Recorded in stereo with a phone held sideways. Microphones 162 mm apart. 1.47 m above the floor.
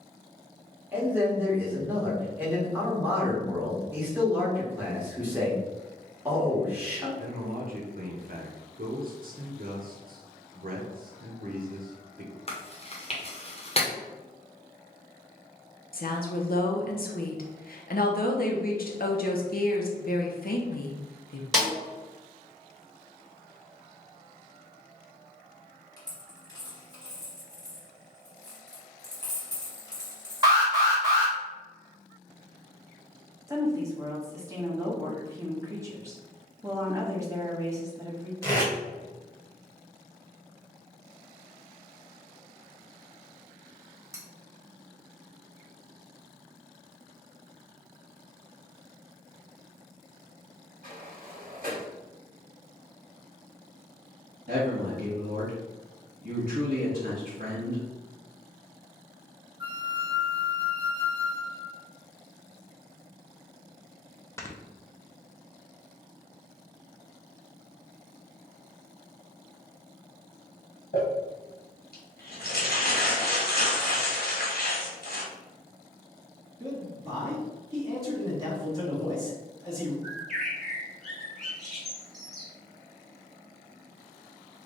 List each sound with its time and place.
0.9 s a man speaking: 10° right (ahead or behind), 1.3 m
7.2 s a man speaking: 65° right (ahead or behind), 0.7 m
12.5 s chewing: 40° left (ahead or behind), 0.8 m
15.9 s a woman speaking: 65° left (ahead or behind), 0.7 m
21.5 s a snare drum: 5° left (ahead or behind), 1.3 m
26.0 s a dropped coin: 25° left (ahead or behind), 1.5 m
30.4 s an alarm: 25° right (ahead or behind), 1.6 m
33.5 s a woman speaking: 20° right (ahead or behind), 1.0 m
38.4 s tape being pulled: 15° left (ahead or behind), 1.5 m
44.1 s cutlery clinking: 15° right (ahead or behind), 0.7 m
50.8 s a sliding door: 60° right (ahead or behind), 1.5 m
54.5 s a man speaking: 65° right (ahead or behind), 1.4 m
59.6 s a flute: 30° right (ahead or behind), 0.6 m
64.4 s snoring: 15° left (ahead or behind), 0.5 m
70.9 s crumpling: 75° left (ahead or behind), 1.4 m
76.6 s a man speaking: 20° right (ahead or behind), 1.3 m
80.0 s a bird: 5° left (ahead or behind), 1.2 m